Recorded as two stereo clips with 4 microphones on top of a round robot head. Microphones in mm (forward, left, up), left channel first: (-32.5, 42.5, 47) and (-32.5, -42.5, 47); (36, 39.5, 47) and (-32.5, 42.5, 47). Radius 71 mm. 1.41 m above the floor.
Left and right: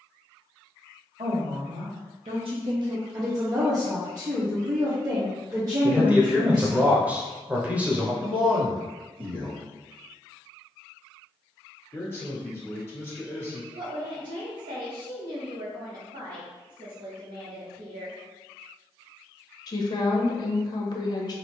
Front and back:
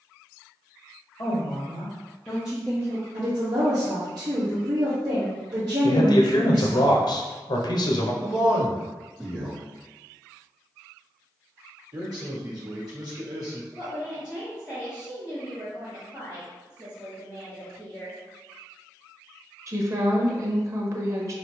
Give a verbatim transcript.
It had the appearance of rocks or pieces of Good morning. Yo. Your Excellencies, Mister Edison. What would Aunt Jane say if she knew you were going to fight? Cicely demanded of Peter. She frowned in comprehension.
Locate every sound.
1.2 s a woman speaking: 65° right, 1.7 m; by 3.0 s 130° right, 0.9 m
3.1 s a woman speaking: 135° right, 1.0 m
5.8 s a man speaking: 15° right, 0.8 m
8.2 s a man speaking: 95° right, 1.7 m
11.9 s a man speaking: 155° left, 1.4 m
13.7 s a woman speaking: 105° right, 1.4 m
19.7 s a woman speaking: 130° left, 0.9 m